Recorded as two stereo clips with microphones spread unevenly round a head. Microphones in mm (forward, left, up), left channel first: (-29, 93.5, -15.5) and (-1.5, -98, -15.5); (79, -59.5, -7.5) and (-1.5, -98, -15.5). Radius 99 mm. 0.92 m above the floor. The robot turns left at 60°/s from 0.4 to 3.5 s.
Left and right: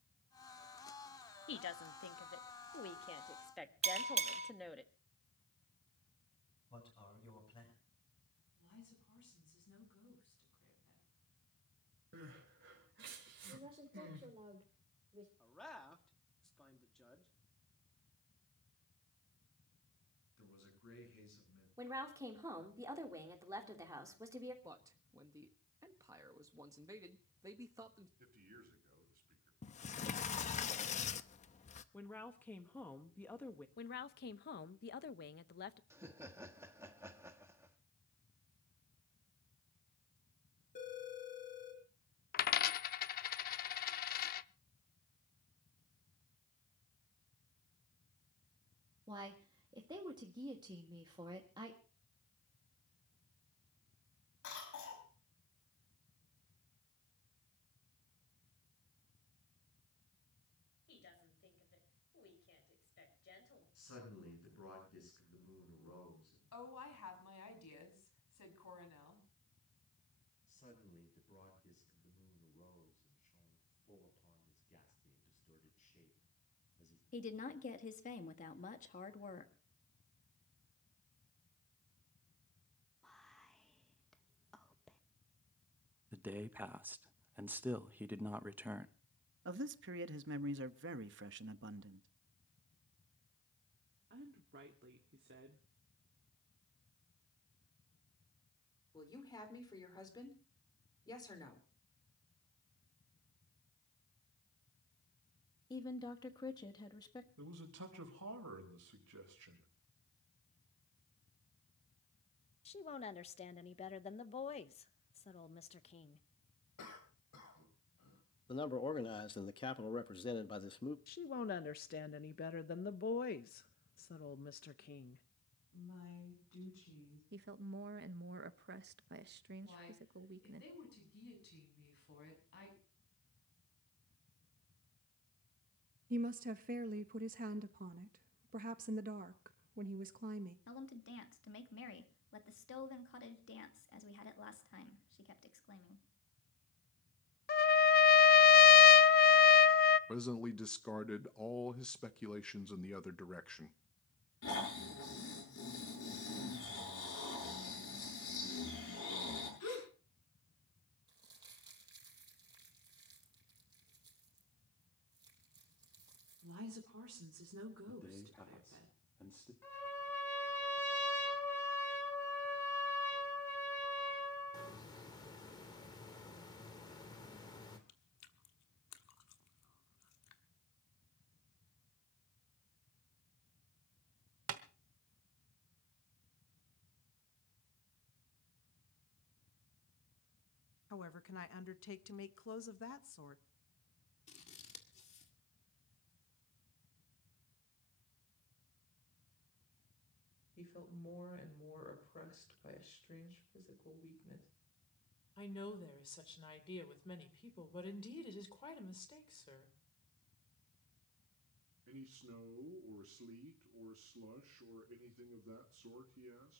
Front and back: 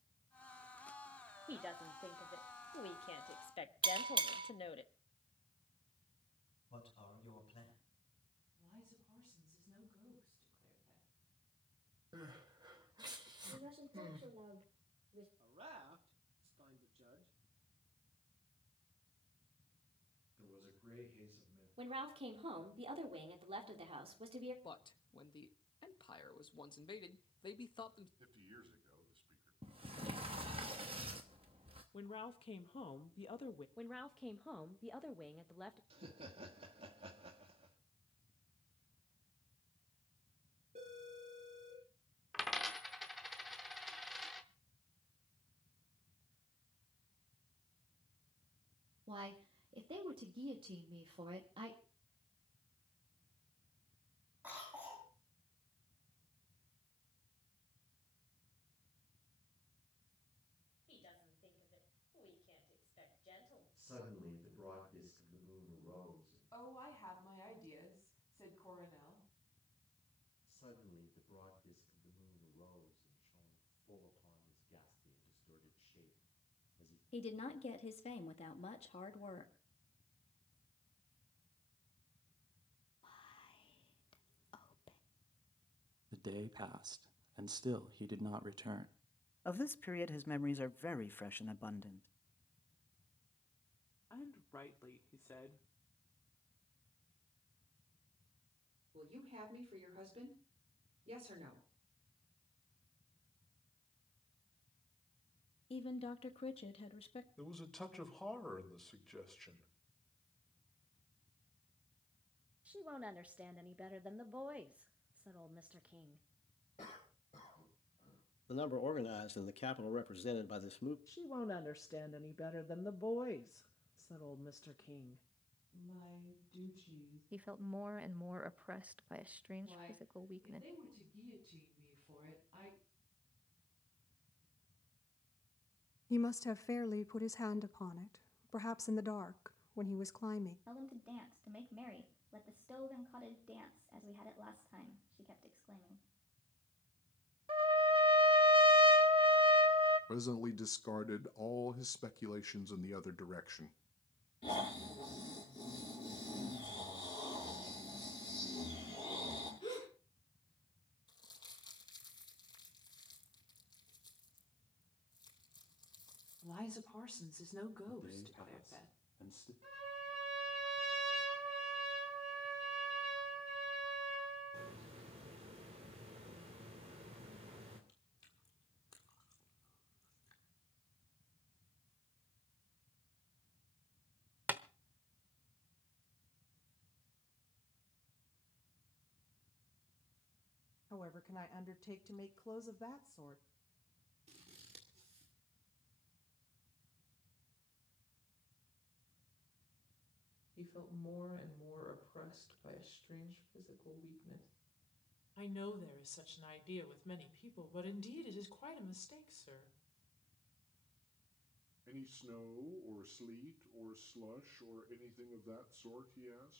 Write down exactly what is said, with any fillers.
He doesn't think of it. We can't expect gentlemen to note it. What are your plans? Liza Parsons is no ghost, declared that. You mustn't talk so loud. With a raft? Exclaimed the judge. There was a gray haze of mid. When Ralph came home, the other wing at the left of the house was to be a... But when the Empire was once invaded, they bethought them... Fifty years ago, the speaker... When Ralph came home, the other wing... When Ralph came home, the other wing at the left... Why, if they were to guillotine me for it, I... He doesn't think of it. We can't expect gentlemen. Suddenly, the broad disk of the moon arose. Oh, I have my ideas, said Coronel. Suddenly, the broad disk of the moon arose and shone full upon his ghastly and distorted shape. As he... he did not get his fame without much hard work. Wide open. The day passed, and still he did not return. Of this period, his memories are very fresh and abundant. And rightly, he said. Will you have me for your husband? Yes or no? Even Doctor Critchett had respect. There was a touch of horror in the suggestion. She won't understand any better than the boys, said old Mister King. The number organized and the capital represented by this move. She won't understand any better than the boys, said old Mister King. My duties. He felt more and more oppressed by a strange Why, physical weakness. If they were to guillotine me for it, I... He must have fairly put his hand upon it, perhaps in the dark, when he was climbing. Tell them to dance, to make merry. Let the stove and cottage dance, as we had it last time, she kept exclaiming. Presently discarded all his speculations in the other direction. Liza Parsons is no ghost, I bet. And st- However can I undertake to make clothes of that sort? He felt more and more oppressed by a strange physical weakness. I know there is such an idea with many people, but indeed it is quite a mistake, sir. Any snow or sleet or slush or anything of that sort, he asked.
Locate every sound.
1.5 s a woman speaking: 130° left, 1.1 m; by 4.8 s 10° left, 1.1 m
3.8 s a bell: 135° right, 0.9 m
6.7 s a man speaking: 30° left, 8 m
8.6 s a woman speaking: 135° left, 9 m
12.1 s crying: 115° right, 3.5 m
13.5 s a woman speaking: 145° right, 2.5 m
15.4 s a man speaking: 175° right, 1.6 m
20.4 s a man speaking: 125° left, 9.5 m
21.8 s a woman speaking: 155° right, 3 m
24.6 s a man speaking: 5° right, 1.1 m
28.2 s a man speaking: 130° right, 4.5 m
29.6 s a sliding door: 155° left, 0.8 m
31.9 s a woman speaking: 15° left, 1.2 m
33.8 s a woman speaking: 120° left, 0.8 m
35.9 s laughter: 160° right, 1.7 m
40.8 s a phone ringing: 155° left, 7 m
42.3 s a dropped coin: 110° left, 0.6 m
49.1 s a woman speaking: 150° right, 1.6 m
54.4 s a cough: 125° left, 5.5 m
60.9 s a woman speaking: 55° left, 5.5 m
63.8 s a man speaking: 115° left, 9.5 m
66.5 s a woman speaking: 100° left, 5 m
70.5 s a man speaking: 40° left, 6 m
77.1 s a woman speaking: 45° left, 1.4 m
83.0 s whispering: 10° left, 0.6 m
86.1 s a man speaking: 160° right, 0.7 m
89.5 s a man speaking: 45° right, 0.9 m
94.1 s a woman speaking: 35° right, 1.6 m
98.9 s a woman speaking: 170° left, 3.5 m
105.7 s a woman speaking: 30° left, 1.4 m
107.4 s a man speaking: 60° right, 3.5 m
112.7 s a woman speaking: 140° left, 0.6 m
116.8 s a cough: 80° left, 6.5 m
118.5 s a man speaking: 30° left, 0.8 m
121.1 s a woman speaking: 85° left, 0.5 m
125.7 s a woman speaking: 85° left, 6 m
127.3 s a woman speaking: 90° right, 0.8 m
129.6 s a woman speaking: 140° left, 8 m
136.1 s a woman speaking: 30° right, 0.8 m
140.7 s a woman speaking: 125° left, 2.0 m
147.5 s a trumpet: 145° left, 0.6 m
150.1 s a man speaking: 15° left, 0.6 m
154.4 s snoring: 80° left, 9 m
159.6 s a gasp: 90° left, 10 m
161.1 s crumpling: 10° right, 4.5 m
166.4 s a woman speaking: 55° right, 2.5 m
167.9 s a man speaking: 20° left, 1.6 m
169.6 s a trumpet: 175° left, 7 m
174.5 s a hiss: 170° left, 3 m
177.9 s chewing: 95° left, 1.3 m
184.5 s tapping: 85° right, 1.2 m
190.9 s a woman speaking: 95° left, 0.9 m
194.3 s scissors: 160° left, 2.0 m
200.6 s a woman speaking: 40° left, 5 m
205.4 s a woman speaking: 30° left, 2.5 m
211.9 s a man speaking: 100° right, 1.7 m